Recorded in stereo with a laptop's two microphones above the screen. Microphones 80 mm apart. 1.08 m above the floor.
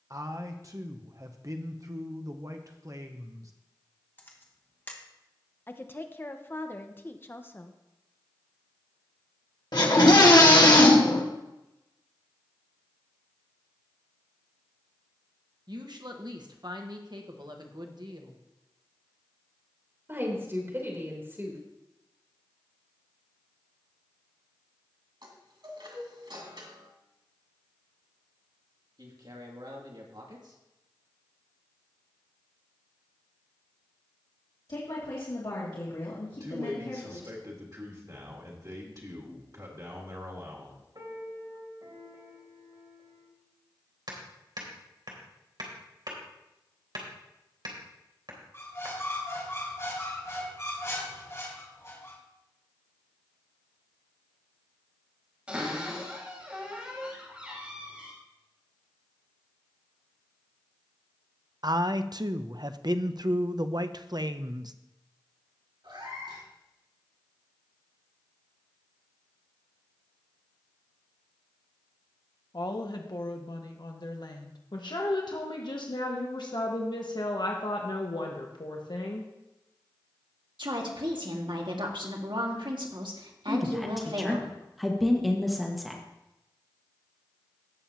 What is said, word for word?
I too have been through the white flames. I could take care of father and teach also. You shall at least find me capable of a good deal. Fine stupidity in soup. Do you carry them around in your pockets? Take my place in the barn, Gabriel, and keep Two the men ladies carefully. suspected the truth now, and they too cut down their allowance. I too have been through the white flames. All had borrowed money on their land. When Charlotte told me just now you were sobbing, Miss Hill, I thought no wonder, poor thing. Try to please him by the adoption of wrong principles, and you will fail. I've been in the sunset.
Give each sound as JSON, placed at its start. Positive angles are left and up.
{"t": 0.1, "sound": "a man speaking", "side_deg": -40, "distance_m": 0.7}
{"t": 4.2, "sound": "a camera shutter", "side_deg": 25, "distance_m": 1.1}
{"t": 5.7, "sound": "a woman speaking", "side_deg": 25, "distance_m": 1.0}
{"t": 9.7, "sound": "a scream", "side_deg": 60, "distance_m": 1.8}
{"t": 15.7, "sound": "a woman speaking", "side_deg": -60, "distance_m": 1.3}
{"t": 20.1, "sound": "a woman speaking", "side_deg": -30, "distance_m": 3.0}
{"t": 25.2, "sound": "a chime", "side_deg": -70, "distance_m": 2.0}
{"t": 29.0, "sound": "a man speaking", "side_deg": -60, "distance_m": 2.5}
{"t": 34.7, "sound": "a woman speaking", "side_deg": 70, "distance_m": 2.5}
{"t": 36.3, "sound": "a man speaking", "side_deg": -45, "distance_m": 1.6}
{"t": 41.0, "sound": "a piano", "side_deg": -60, "distance_m": 3.0}
{"t": 44.1, "sound": "hammering", "side_deg": -60, "distance_m": 3.0}
{"t": 48.5, "sound": "a squeak", "side_deg": 40, "distance_m": 2.0}
{"t": 55.5, "sound": "a cupboard door", "side_deg": -15, "distance_m": 4.5}
{"t": 61.6, "sound": "a man speaking", "side_deg": -55, "distance_m": 0.5}
{"t": 65.8, "sound": "a cat meowing", "side_deg": -80, "distance_m": 5.0}
{"t": 72.5, "sound": "a woman speaking", "side_deg": 60, "distance_m": 1.6}
{"t": 74.7, "sound": "a woman speaking", "side_deg": 65, "distance_m": 1.4}
{"t": 80.6, "sound": "a woman speaking", "side_deg": -75, "distance_m": 1.9}
{"t": 83.5, "sound": "a woman speaking", "side_deg": 0, "distance_m": 1.0}